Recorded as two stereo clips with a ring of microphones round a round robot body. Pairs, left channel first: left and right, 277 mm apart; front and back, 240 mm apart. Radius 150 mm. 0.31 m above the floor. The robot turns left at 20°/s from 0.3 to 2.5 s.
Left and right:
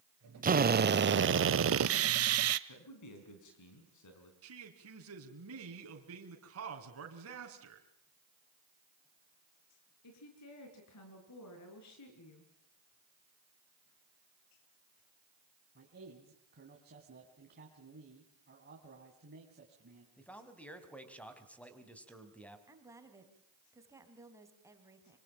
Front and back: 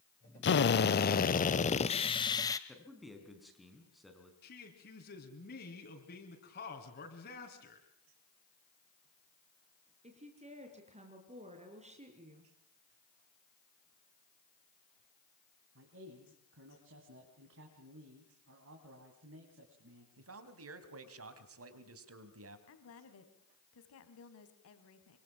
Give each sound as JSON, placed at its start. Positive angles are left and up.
{"t": 0.4, "sound": "a drill", "azimuth_deg": -35, "distance_m": 1.2}
{"t": 2.7, "sound": "a man speaking", "azimuth_deg": 90, "distance_m": 4.5}
{"t": 4.4, "sound": "a man speaking", "azimuth_deg": -55, "distance_m": 3.0}
{"t": 10.0, "sound": "a woman speaking", "azimuth_deg": 120, "distance_m": 4.5}
{"t": 15.8, "sound": "a man speaking", "azimuth_deg": -145, "distance_m": 4.0}
{"t": 20.2, "sound": "a man speaking", "azimuth_deg": 175, "distance_m": 3.5}
{"t": 22.7, "sound": "a woman speaking", "azimuth_deg": -10, "distance_m": 3.5}